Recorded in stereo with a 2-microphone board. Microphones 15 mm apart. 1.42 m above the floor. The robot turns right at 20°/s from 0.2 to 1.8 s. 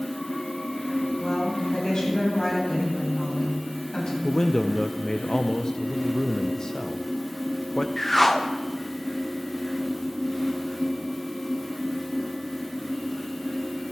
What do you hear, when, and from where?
1.2 s a woman speaking: 65° left (ahead or behind), 8 m; by 4.1 s 80° left, 8 m
4.2 s a man speaking: 50° left (ahead or behind), 0.5 m
8.0 s a whoosh: 10° left (ahead or behind), 0.8 m